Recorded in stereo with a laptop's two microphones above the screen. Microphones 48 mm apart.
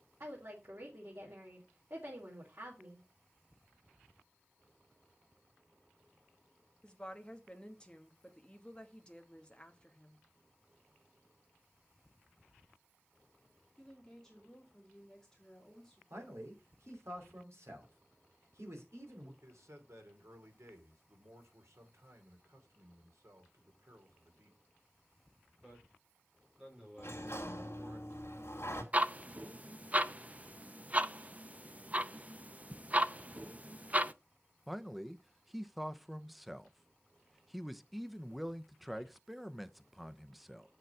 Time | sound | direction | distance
0.2 | a woman speaking | 55° right (ahead or behind) | 3.5 m
6.8 | a woman speaking | 20° left (ahead or behind) | 1.0 m
13.8 | a woman speaking | 10° left (ahead or behind) | 2.5 m
16.1 | a man speaking | 70° right (ahead or behind) | 3 m
19.4 | a man speaking | 75° right (ahead or behind) | 2.5 m
25.6 | a man speaking | 25° right (ahead or behind) | 3.5 m
27.0 | a sliding door | 60° left (ahead or behind) | 2 m
28.9 | ticking | 30° right (ahead or behind) | 0.6 m
34.7 | a man speaking | centre (ahead or behind) | 0.7 m